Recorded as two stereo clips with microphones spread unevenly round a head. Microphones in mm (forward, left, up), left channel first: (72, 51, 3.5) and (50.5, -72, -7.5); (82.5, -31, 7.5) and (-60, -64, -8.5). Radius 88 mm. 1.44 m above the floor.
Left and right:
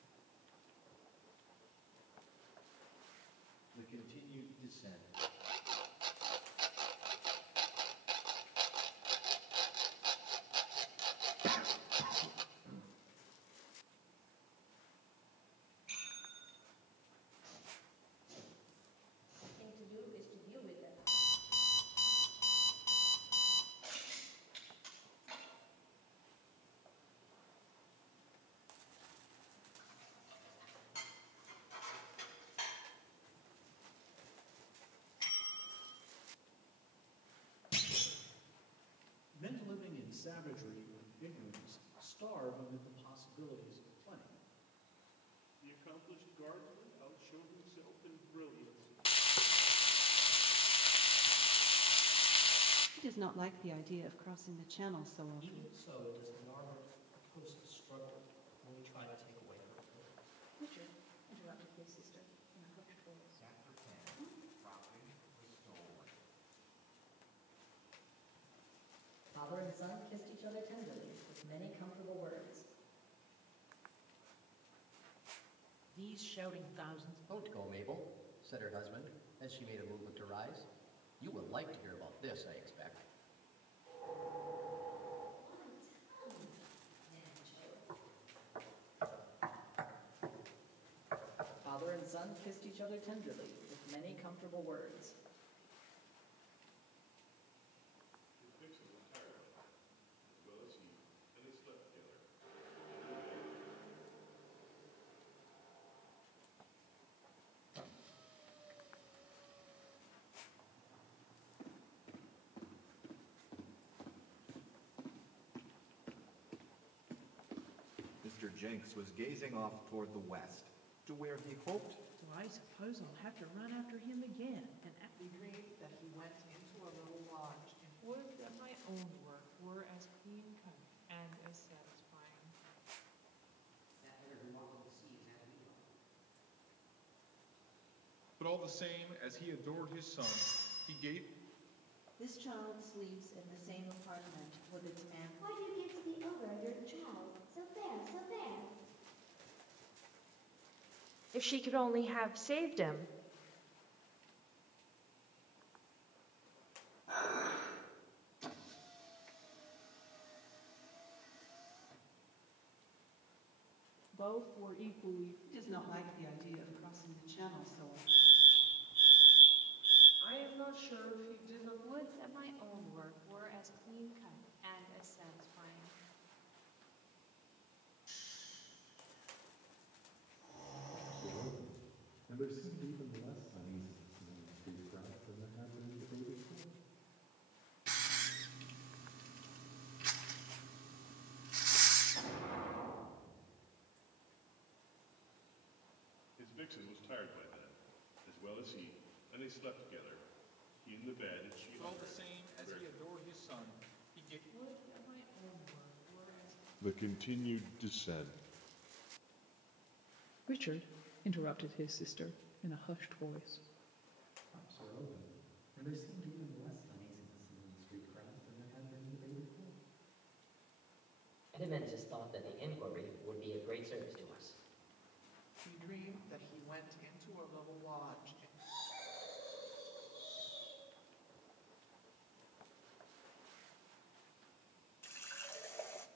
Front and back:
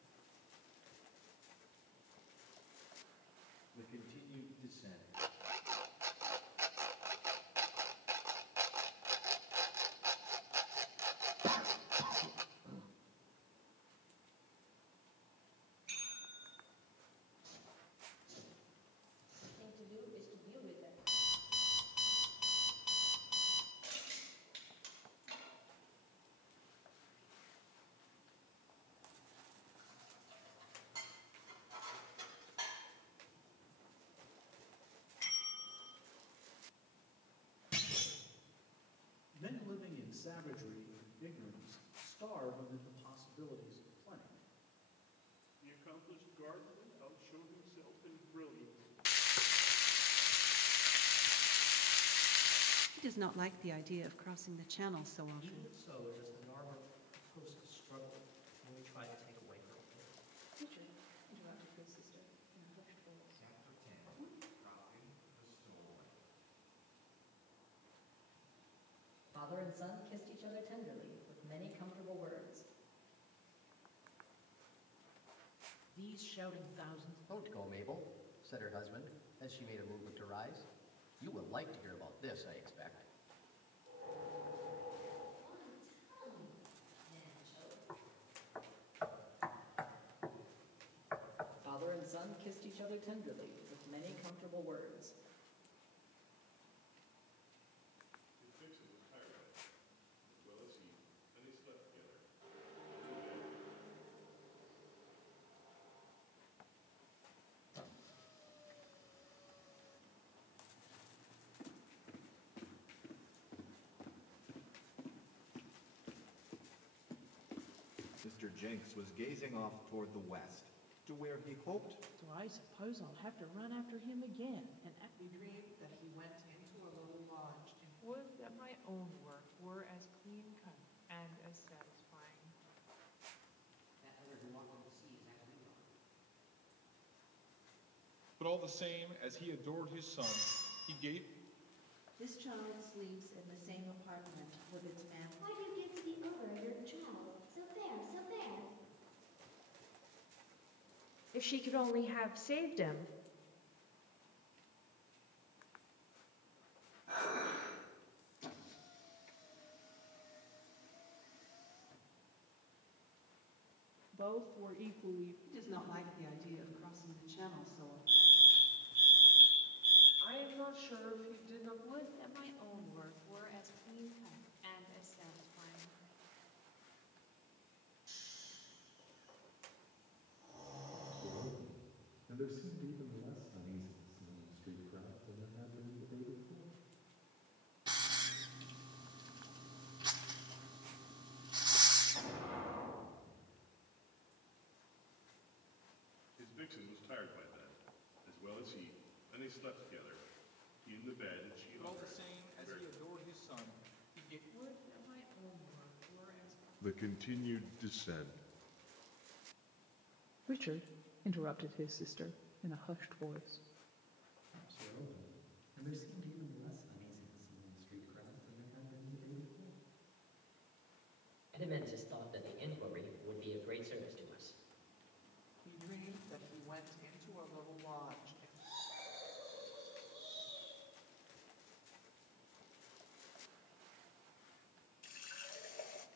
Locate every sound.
3.7 s a man speaking: 60° left, 2.5 m
5.1 s an alarm clock: 100° right, 0.5 m
11.4 s a cough: 115° right, 0.7 m
15.9 s a bell: 175° left, 10 m
17.4 s footsteps: 170° left, 3.5 m; by 19.7 s 175° left, 4.5 m
19.4 s a woman speaking: 130° left, 6.5 m
21.0 s an alarm clock: 95° left, 0.7 m
23.8 s crushing: 165° left, 5.5 m
29.8 s dishes clattering: 125° left, 1.8 m
35.2 s a bell: 70° left, 1.5 m
37.7 s a clunk: 90° left, 1.5 m
39.3 s a man speaking: 75° left, 4 m
45.6 s a man speaking: 55° left, 3.5 m
49.0 s frying: 35° left, 0.6 m
53.0 s a woman speaking: 160° right, 0.5 m
55.4 s a man speaking: 45° left, 5.5 m
60.6 s a woman speaking: 145° left, 4 m
63.4 s a man speaking: 170° left, 8.5 m
69.3 s a man speaking: 120° left, 8 m
75.9 s a man speaking: 15° right, 1.8 m
77.3 s a man speaking: 50° right, 2.5 m
83.9 s a whoosh: 165° left, 6 m
85.4 s a woman speaking: 80° left, 9 m
87.9 s knocking: 65° right, 1.4 m
91.6 s a man speaking: 135° left, 1.9 m
98.4 s a man speaking: 120° left, 9.5 m
102.4 s a whoosh: 130° left, 5.5 m
107.7 s a squeak: 20° right, 1.3 m
111.6 s footsteps: 55° left, 5 m; by 118.1 s 65° right, 2 m
118.2 s a man speaking: 30° right, 1.5 m
122.2 s a woman speaking: 110° right, 0.9 m
125.2 s a woman speaking: 165° left, 4.5 m
128.0 s a woman speaking: 65° right, 1.7 m
134.0 s a man speaking: 105° left, 6.5 m
138.4 s a man speaking: 125° right, 1.1 m
140.2 s a doorbell: 125° left, 6.5 m
142.2 s a woman speaking: 145° left, 2.5 m
145.4 s a woman speaking: 155° left, 5.5 m
151.3 s a woman speaking: 10° right, 0.9 m
157.1 s dishes clattering: 140° left, 8.5 m
158.4 s a squeak: straight ahead, 1.7 m
164.1 s a woman speaking: 140° left, 0.7 m
165.5 s a woman speaking: 85° left, 3.5 m
168.1 s a fire alarm: 160° right, 2 m
170.2 s a woman speaking: 105° left, 4 m
171.8 s a woman speaking: 35° right, 2.5 m
178.1 s snoring: 120° left, 1.7 m
180.9 s a man speaking: 145° left, 2.5 m
187.9 s a hiss: 110° right, 1.2 m
192.2 s an explosion: 115° left, 3 m
196.4 s a man speaking: 55° left, 3 m
201.8 s a man speaking: 5° right, 2 m
204.5 s a woman speaking: 45° left, 5 m
206.8 s a man speaking: 40° left, 0.6 m
210.5 s a woman speaking: 115° left, 0.6 m
214.5 s a man speaking: 175° right, 4 m
221.5 s a man speaking: 170° left, 5.5 m
225.7 s a woman speaking: 80° left, 2.5 m
228.6 s laughter: 115° left, 7.5 m
235.0 s a running tap: 15° left, 0.9 m